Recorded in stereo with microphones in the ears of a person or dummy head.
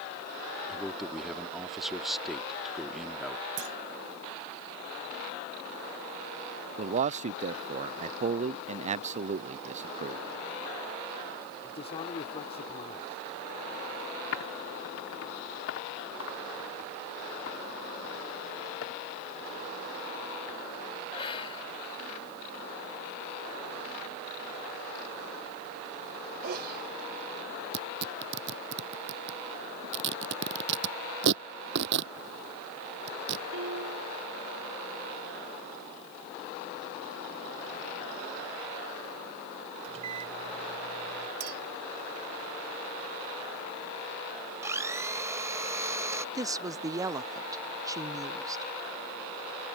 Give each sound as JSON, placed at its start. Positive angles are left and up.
{"t": 0.7, "sound": "a man speaking", "side_deg": -5}
{"t": 3.6, "sound": "a clunk", "side_deg": -70}
{"t": 6.8, "sound": "a man speaking", "side_deg": -35}
{"t": 11.6, "sound": "a man speaking", "side_deg": 35}
{"t": 14.3, "sound": "typing on a keyboard", "side_deg": 80}
{"t": 21.1, "sound": "whispering", "side_deg": 30}
{"t": 26.4, "sound": "a sneeze", "side_deg": -55}
{"t": 27.7, "sound": "tearing paper", "side_deg": -70}
{"t": 33.5, "sound": "a piano", "side_deg": -65}
{"t": 39.8, "sound": "a microwave", "side_deg": -35}
{"t": 41.4, "sound": "a clink", "side_deg": -60}
{"t": 44.6, "sound": "a blender", "side_deg": -15}
{"t": 46.4, "sound": "a woman speaking", "side_deg": -15}